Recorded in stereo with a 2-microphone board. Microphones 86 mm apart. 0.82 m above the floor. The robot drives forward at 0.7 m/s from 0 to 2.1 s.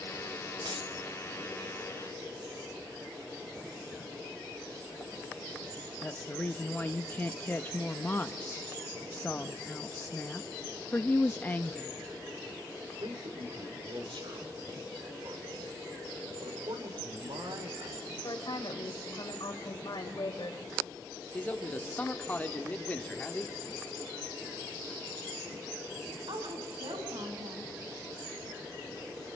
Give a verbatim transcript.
"That's the reason why you can't catch more mice," sobbed out Snap, for he was angry. "Please keep your voice down, Purple. According to my..." "For a time at least, you haven't altered my ways." "He's opened a summer cottage in midwinter, has he?" "I'll put soap on him."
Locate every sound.
0.7 s a dropped coin: 75° right (ahead or behind), 1.2 m; by 0.9 s 80° right, 1.1 m
6.0 s a woman speaking: 20° left (ahead or behind), 0.6 m
12.8 s a man speaking: 75° right (ahead or behind), 3 m
18.2 s a woman speaking: 65° left (ahead or behind), 3.5 m
21.3 s a man speaking: 20° left (ahead or behind), 1.5 m
26.3 s a woman speaking: 80° right, 6.5 m